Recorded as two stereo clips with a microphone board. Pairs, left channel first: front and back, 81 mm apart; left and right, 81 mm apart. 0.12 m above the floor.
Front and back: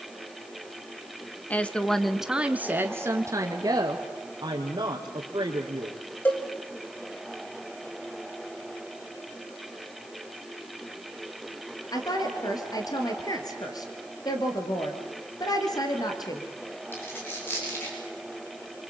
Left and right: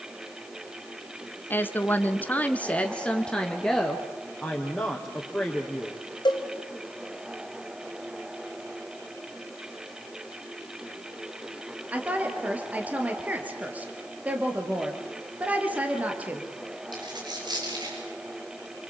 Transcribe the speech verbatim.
As the London Times said some time ago, I'm not afraid of you. I thought at first I'd tell my parents first. They're both aboard. But I decided not to.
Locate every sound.
1.5 s a woman speaking: 50° left, 1.2 m; by 4.0 s 175° left, 1.8 m
4.4 s a woman speaking: 170° left, 3 m
6.2 s a cowbell: 65° left, 3 m
11.9 s a woman speaking: 20° right, 3 m
16.9 s a dropped coin: 65° right, 6.5 m